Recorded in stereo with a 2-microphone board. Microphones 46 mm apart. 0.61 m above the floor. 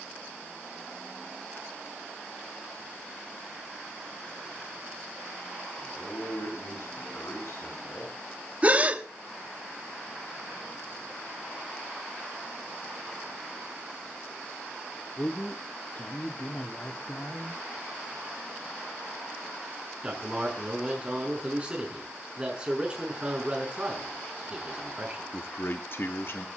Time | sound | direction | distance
5.8 | a man speaking | 75° left (ahead or behind) | 8 m
8.6 | a gasp | 30° right (ahead or behind) | 1.0 m
15.2 | a man speaking | 40° left (ahead or behind) | 1.4 m
20.0 | a man speaking | 20° right (ahead or behind) | 6 m
25.3 | a man speaking | 50° left (ahead or behind) | 1.4 m